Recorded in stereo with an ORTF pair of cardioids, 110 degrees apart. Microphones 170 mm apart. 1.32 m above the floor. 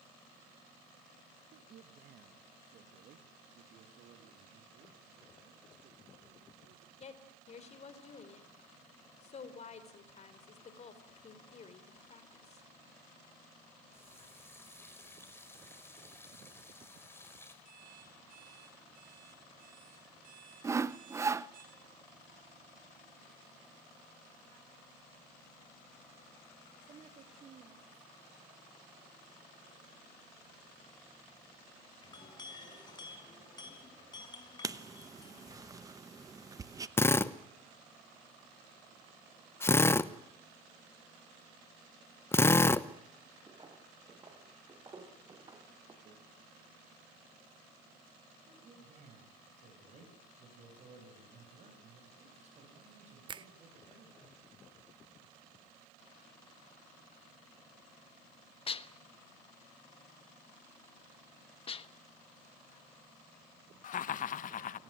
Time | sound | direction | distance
1.5 | a man speaking | 65° right | 1.7 m
7.0 | a woman speaking | 40° left | 4 m
13.9 | a running tap | 15° left | 4.5 m
17.6 | an alarm clock | 55° right | 8 m
20.6 | sawing | 15° right | 0.6 m
26.8 | a woman speaking | 45° right | 3.5 m
32.0 | a clink | 25° left | 6.5 m
34.6 | writing | 20° right | 1.1 m
37.0 | a drill | 15° left | 1.0 m
43.5 | footsteps | 25° right | 5 m
46.0 | a microwave | 60° right | 10 m
48.5 | a man speaking | 40° right | 9.5 m
53.3 | a finger snap | 30° right | 0.7 m
58.7 | dishes clattering | 35° left | 1.2 m
63.8 | laughter | 50° left | 1.2 m